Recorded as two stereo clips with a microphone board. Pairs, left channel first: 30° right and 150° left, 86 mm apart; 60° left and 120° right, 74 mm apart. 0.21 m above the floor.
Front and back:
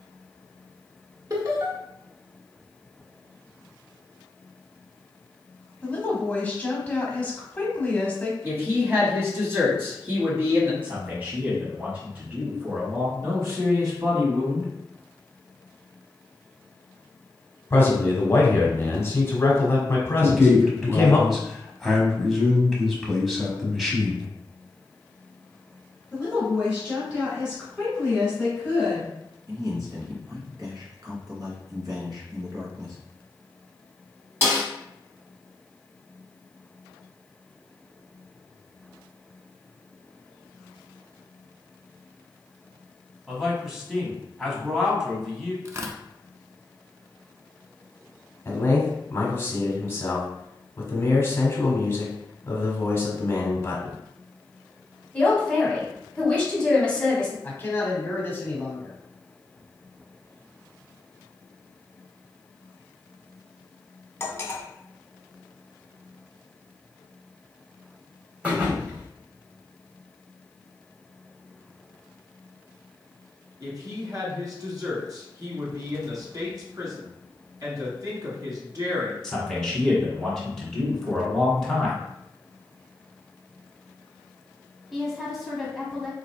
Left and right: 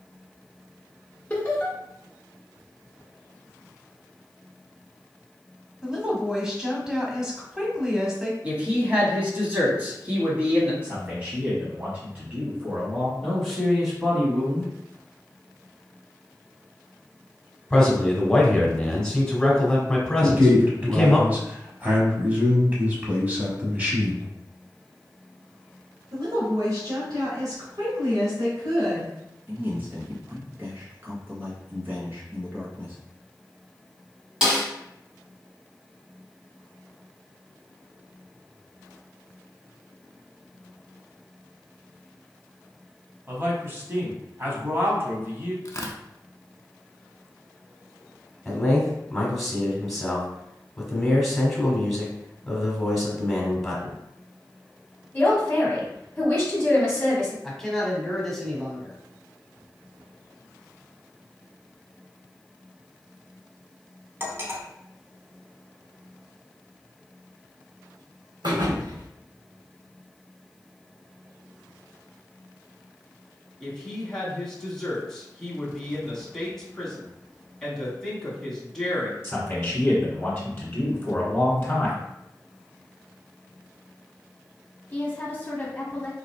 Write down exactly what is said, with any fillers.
The little boys jumped out as quickly as they... If he had his desserts, he would be in the... Something she had been wanting to do for a long... No serious body wound. Presently, the white-haired man seemed to recollect my presence. He gave to came up and resumed his place at the machine. The little boys jumped out as quickly as they could. In the instant, he dash out the light and vanish in the darkness. A viper's sting has grown out over the years. At length, Michael seated himself with the mere sensual music of the voice of the man in button. The old fairy, who wished to do him a service... I cannot endure this any longer. If he had his deserts, he would be in the state's prison. And to think of his daring... Something she had been wanting to do for a long time. He has had a sort of epileptic...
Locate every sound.
1.3 s laughter: 130° left, 1.9 m
5.8 s a woman speaking: 55° right, 1.0 m
8.4 s a woman speaking: 175° right, 1.6 m
10.8 s a man speaking: 160° right, 1.5 m
13.2 s a man speaking: 150° left, 2.0 m
17.7 s a man speaking: 5° right, 1.1 m
20.2 s a man speaking: 125° right, 1.0 m
26.1 s a woman speaking: 130° right, 1.7 m
29.5 s a man speaking: straight behind, 2 m
34.4 s a snare drum: 165° left, 1.5 m
43.3 s a man speaking: 130° right, 1.2 m
45.6 s tearing paper: 100° left, 0.6 m
48.5 s a man speaking: 30° right, 1.1 m
55.1 s a man speaking: 35° left, 1.3 m
57.4 s a man speaking: 15° right, 1.0 m
64.2 s cutlery clinking: 75° right, 0.7 m
68.4 s a thud: 135° right, 2 m
73.6 s a woman speaking: 140° left, 1.4 m
79.2 s a man speaking: 50° left, 1.7 m
84.9 s a woman speaking: 65° left, 1.4 m